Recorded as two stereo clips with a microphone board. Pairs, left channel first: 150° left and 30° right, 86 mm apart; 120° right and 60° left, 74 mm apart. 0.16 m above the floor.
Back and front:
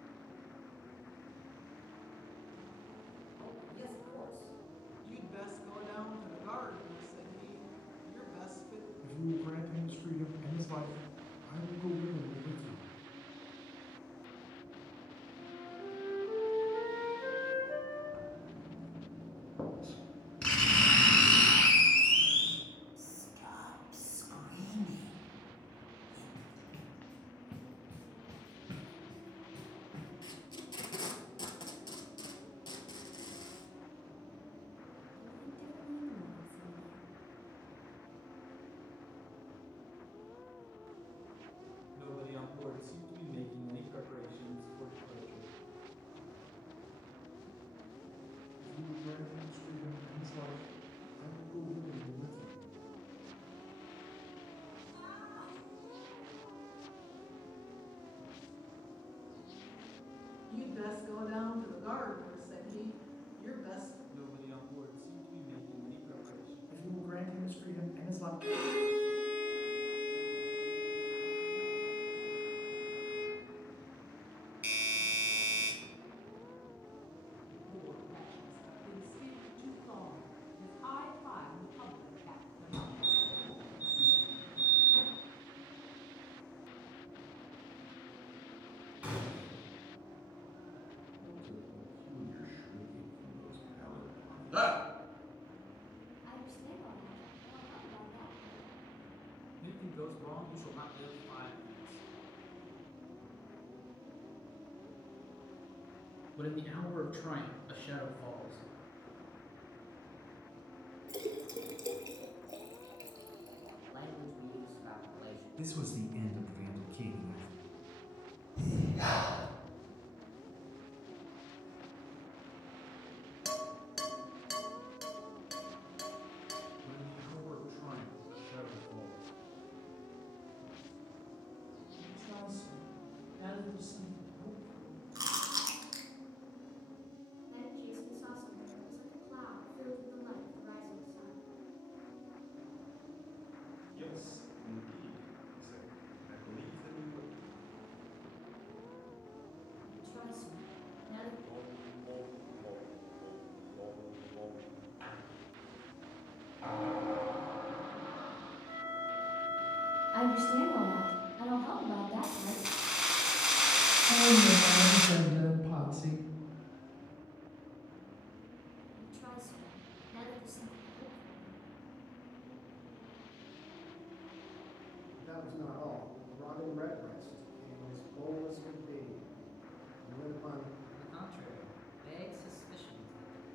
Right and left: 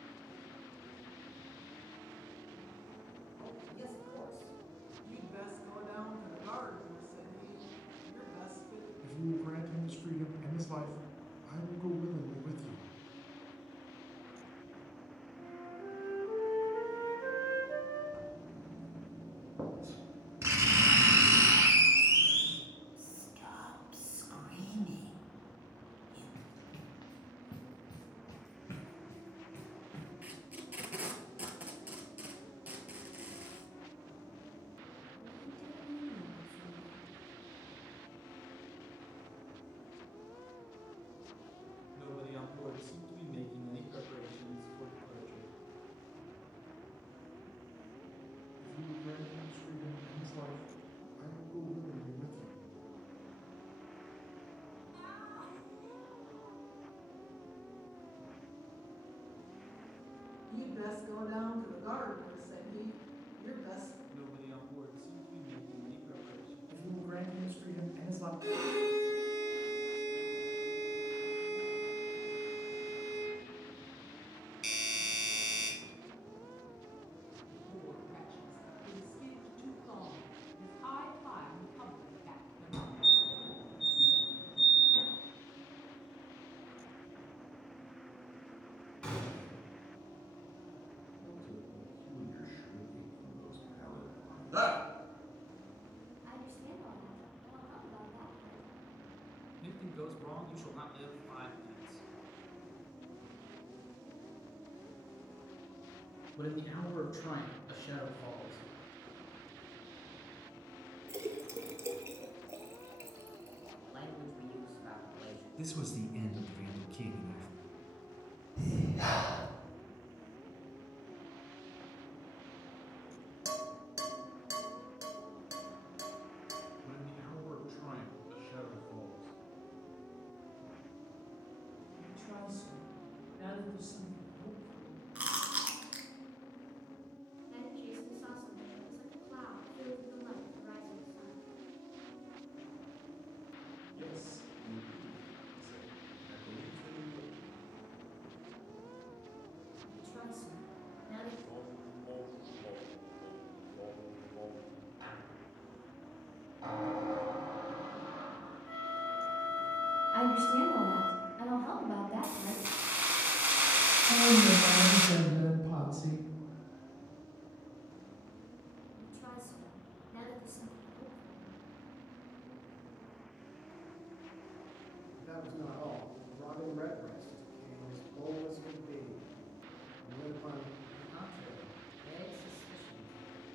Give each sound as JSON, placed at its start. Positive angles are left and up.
{"t": 3.4, "sound": "a man speaking", "azimuth_deg": -160, "distance_m": 1.7}
{"t": 5.0, "sound": "a woman speaking", "azimuth_deg": 65, "distance_m": 1.1}
{"t": 9.0, "sound": "a man speaking", "azimuth_deg": 135, "distance_m": 1.0}
{"t": 15.4, "sound": "a flute", "azimuth_deg": -90, "distance_m": 3.0}
{"t": 18.1, "sound": "writing", "azimuth_deg": 80, "distance_m": 1.5}
{"t": 23.0, "sound": "whispering", "azimuth_deg": -5, "distance_m": 1.7}
{"t": 26.4, "sound": "running footsteps", "azimuth_deg": -165, "distance_m": 1.4}
{"t": 30.2, "sound": "tape being pulled", "azimuth_deg": 130, "distance_m": 0.7}
{"t": 35.2, "sound": "a woman speaking", "azimuth_deg": 180, "distance_m": 1.1}
{"t": 42.0, "sound": "a man speaking", "azimuth_deg": -25, "distance_m": 1.7}
{"t": 48.6, "sound": "a man speaking", "azimuth_deg": 175, "distance_m": 1.9}
{"t": 54.9, "sound": "laughter", "azimuth_deg": -20, "distance_m": 2.5}
{"t": 60.5, "sound": "a woman speaking", "azimuth_deg": 45, "distance_m": 2.0}
{"t": 64.1, "sound": "a man speaking", "azimuth_deg": 0, "distance_m": 1.6}
{"t": 66.7, "sound": "a man speaking", "azimuth_deg": 100, "distance_m": 1.4}
{"t": 68.4, "sound": "a violin", "azimuth_deg": 45, "distance_m": 2.5}
{"t": 74.6, "sound": "a doorbell", "azimuth_deg": -20, "distance_m": 1.5}
{"t": 77.5, "sound": "a woman speaking", "azimuth_deg": -175, "distance_m": 1.0}
{"t": 82.7, "sound": "a fire alarm", "azimuth_deg": -20, "distance_m": 2.5}
{"t": 89.0, "sound": "a gunshot", "azimuth_deg": -70, "distance_m": 1.7}
{"t": 91.2, "sound": "a man speaking", "azimuth_deg": -85, "distance_m": 1.9}
{"t": 94.5, "sound": "a shout", "azimuth_deg": 40, "distance_m": 1.5}
{"t": 96.2, "sound": "a woman speaking", "azimuth_deg": 110, "distance_m": 1.5}
{"t": 99.6, "sound": "a man speaking", "azimuth_deg": 150, "distance_m": 1.2}
{"t": 106.4, "sound": "a man speaking", "azimuth_deg": -140, "distance_m": 1.7}
{"t": 111.1, "sound": "a splash", "azimuth_deg": 15, "distance_m": 0.6}
{"t": 113.8, "sound": "a man speaking", "azimuth_deg": -15, "distance_m": 2.0}
{"t": 115.6, "sound": "a man speaking", "azimuth_deg": -30, "distance_m": 1.1}
{"t": 118.6, "sound": "breathing", "azimuth_deg": -160, "distance_m": 2.5}
{"t": 123.5, "sound": "dishes clattering", "azimuth_deg": 60, "distance_m": 1.3}
{"t": 126.8, "sound": "a man speaking", "azimuth_deg": -50, "distance_m": 1.2}
{"t": 131.9, "sound": "a woman speaking", "azimuth_deg": -10, "distance_m": 2.5}
{"t": 135.2, "sound": "chewing", "azimuth_deg": -5, "distance_m": 0.8}
{"t": 137.5, "sound": "a woman speaking", "azimuth_deg": -10, "distance_m": 1.8}
{"t": 143.9, "sound": "a man speaking", "azimuth_deg": 90, "distance_m": 1.6}
{"t": 149.8, "sound": "a woman speaking", "azimuth_deg": 155, "distance_m": 2.5}
{"t": 151.5, "sound": "singing", "azimuth_deg": -65, "distance_m": 0.9}
{"t": 155.0, "sound": "a squeak", "azimuth_deg": 40, "distance_m": 2.0}
{"t": 158.7, "sound": "a flute", "azimuth_deg": -30, "distance_m": 1.1}
{"t": 160.1, "sound": "a woman speaking", "azimuth_deg": -175, "distance_m": 2.5}
{"t": 162.2, "sound": "keys jangling", "azimuth_deg": 45, "distance_m": 0.9}
{"t": 164.1, "sound": "a woman speaking", "azimuth_deg": 50, "distance_m": 2.5}
{"t": 168.9, "sound": "a woman speaking", "azimuth_deg": -110, "distance_m": 1.6}
{"t": 175.2, "sound": "a man speaking", "azimuth_deg": -165, "distance_m": 2.5}
{"t": 180.8, "sound": "a man speaking", "azimuth_deg": 50, "distance_m": 1.8}